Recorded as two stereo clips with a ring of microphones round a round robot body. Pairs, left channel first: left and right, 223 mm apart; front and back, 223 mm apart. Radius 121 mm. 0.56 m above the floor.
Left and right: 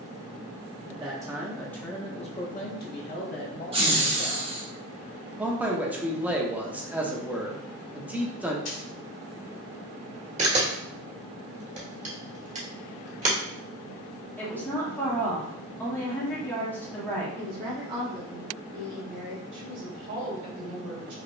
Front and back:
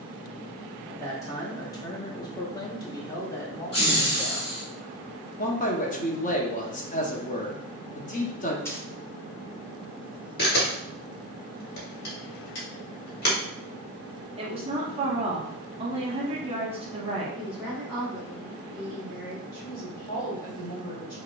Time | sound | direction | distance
0.9 | a man speaking | 65° right | 0.8 m
3.7 | laughter | 30° right | 1.4 m
5.4 | a man speaking | 10° right | 0.7 m
8.7 | a dropped coin | 80° left | 0.9 m
10.4 | a camera shutter | 40° right | 1.2 m
14.4 | a woman speaking | 160° left | 1.0 m
17.4 | a woman speaking | 100° right | 1.0 m
19.5 | a woman speaking | 70° right | 1.9 m